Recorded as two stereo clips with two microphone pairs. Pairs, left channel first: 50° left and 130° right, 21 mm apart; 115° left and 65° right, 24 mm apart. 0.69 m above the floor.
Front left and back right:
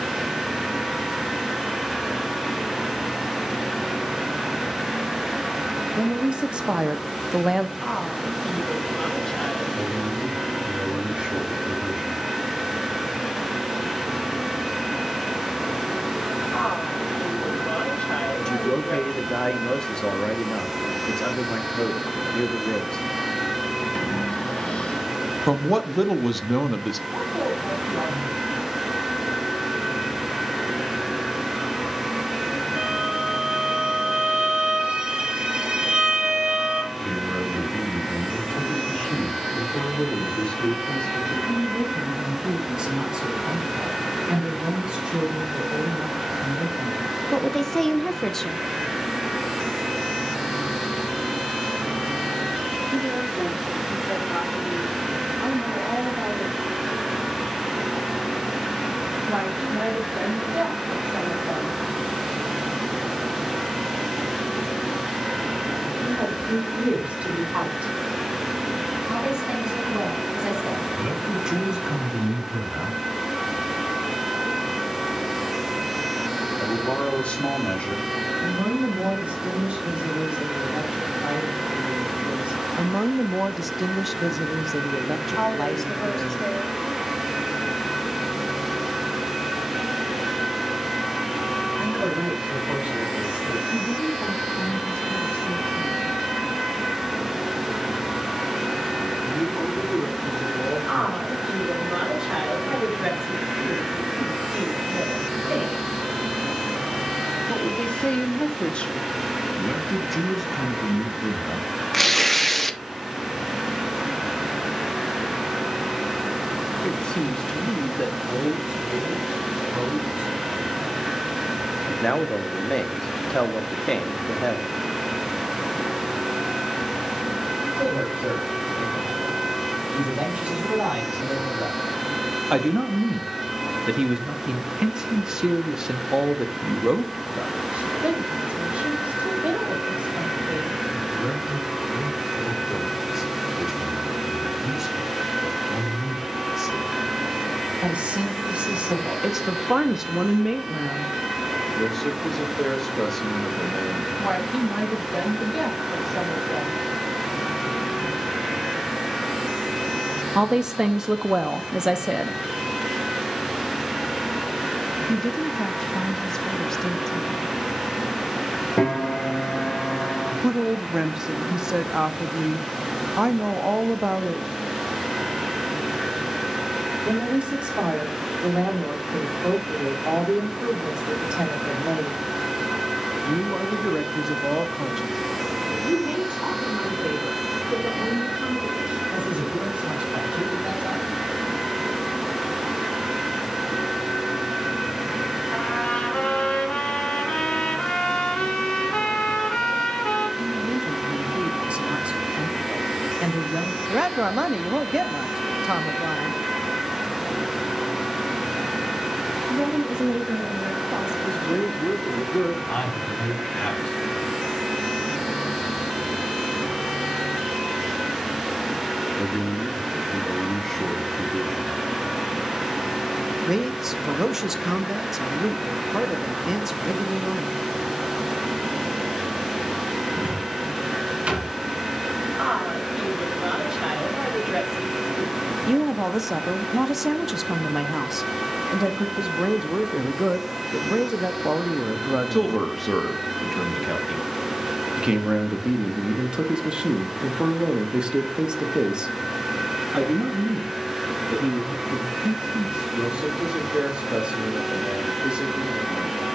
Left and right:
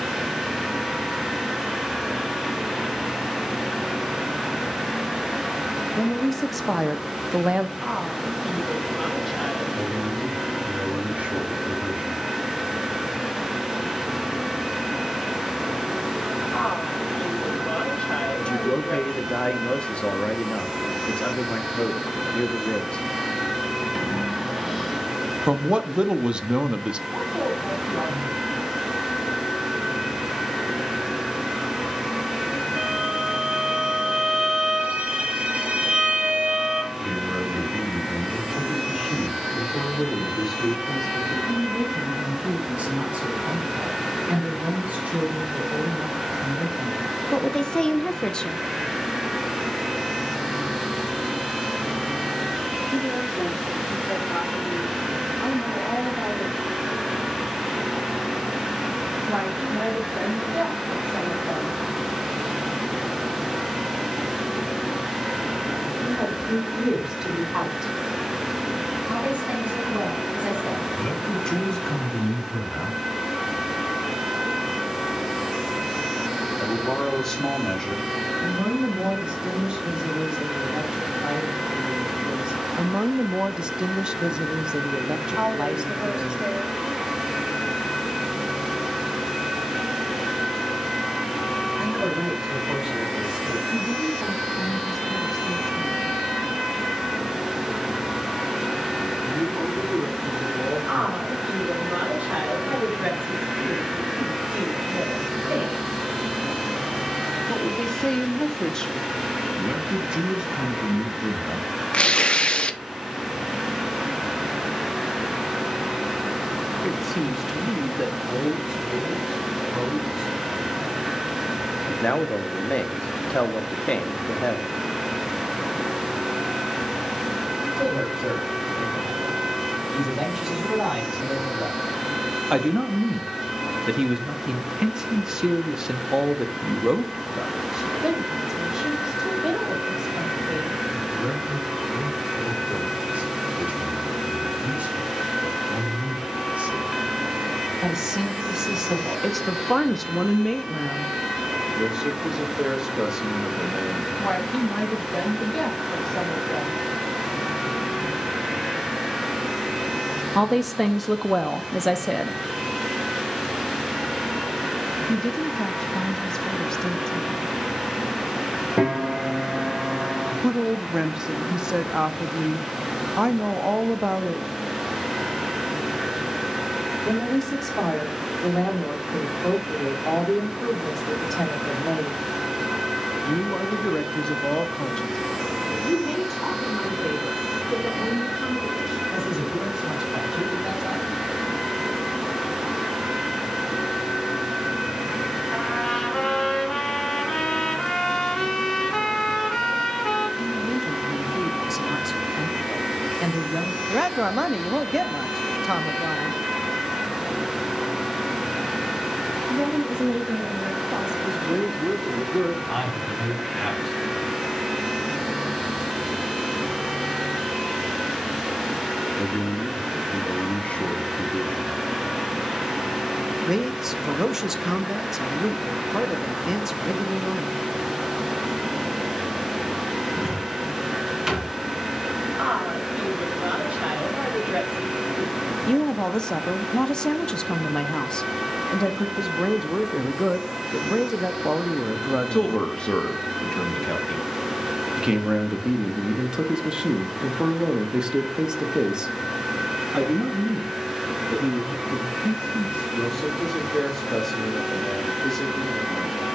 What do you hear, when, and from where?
6.0 s a woman speaking: 165° right, 1.0 m; by 7.7 s 50° right, 0.6 m
7.8 s a woman speaking: 20° left, 1.0 m
9.8 s a man speaking: 85° right, 2.5 m
16.5 s a woman speaking: 60° left, 3.5 m
18.4 s a man speaking: 90° left, 0.9 m
23.9 s a cupboard door: 25° left, 1.9 m
25.5 s a man speaking: 35° right, 0.6 m
27.1 s a man speaking: 130° right, 5.5 m
32.8 s a violin: 90° right, 1.8 m
36.9 s a man speaking: 20° left, 3 m
41.5 s a woman speaking: 80° right, 5 m
47.3 s a woman speaking: 105° left, 0.7 m
52.9 s a woman speaking: 155° left, 1.8 m
59.3 s a woman speaking: 95° right, 3 m
66.0 s a woman speaking: 125° right, 6 m
69.1 s a woman speaking: 80° right, 6 m
71.0 s a man speaking: 175° left, 2.5 m
76.6 s a man speaking: 40° left, 4.5 m
78.4 s a woman speaking: 110° right, 5.5 m
82.8 s a woman speaking: 45° right, 0.5 m
85.4 s a woman speaking: 20° right, 1.3 m
91.8 s a man speaking: 125° right, 5.5 m
93.7 s a woman speaking: 40° left, 4.5 m
99.2 s a man speaking: 25° right, 2 m
100.8 s a woman speaking: 80° right, 5 m
107.5 s a woman speaking: 55° left, 1.0 m
109.6 s a man speaking: 40° right, 0.9 m
111.9 s tearing paper: 125° left, 0.7 m
116.8 s a man speaking: 25° left, 0.7 m
118.3 s a man speaking: 125° right, 6.5 m
121.9 s a man speaking: 100° left, 0.9 m
127.8 s a man speaking: 125° right, 5 m
132.5 s a man speaking: 105° right, 0.7 m
137.7 s a woman speaking: 125° right, 5 m
140.9 s a man speaking: 60° right, 2.5 m
147.8 s a woman speaking: 125° right, 1.7 m
149.2 s a woman speaking: 165° right, 0.7 m
151.8 s a man speaking: 20° right, 1.0 m
154.2 s a woman speaking: 150° left, 1.0 m
160.3 s a woman speaking: 155° right, 0.5 m
165.1 s a woman speaking: 85° left, 0.6 m
168.8 s a piano: straight ahead, 1.6 m
170.4 s a woman speaking: 95° right, 0.6 m
177.1 s a woman speaking: 165° right, 2 m
183.2 s a man speaking: 160° left, 0.8 m
185.7 s a woman speaking: 155° right, 2.5 m
189.1 s a man speaking: 115° right, 6 m
195.5 s a trumpet: 55° left, 2.5 m
200.4 s a woman speaking: 145° right, 0.9 m
203.9 s a man speaking: 130° right, 0.5 m
209.5 s a woman speaking: 105° right, 1.3 m
211.2 s a man speaking: 10° left, 1.1 m
212.7 s a man speaking: 25° left, 4 m
219.2 s a man speaking: 125° left, 0.9 m
223.4 s a man speaking: 95° right, 0.6 m
230.2 s a cupboard door: 135° right, 3 m
232.3 s a woman speaking: 70° right, 3 m
235.7 s a woman speaking: 155° left, 0.6 m
239.2 s a man speaking: 110° right, 0.6 m
242.3 s a man speaking: 135° left, 1.0 m
245.0 s a man speaking: 105° right, 1.0 m
249.9 s a man speaking: 110° right, 5.5 m
252.9 s a man speaking: 165° right, 1.9 m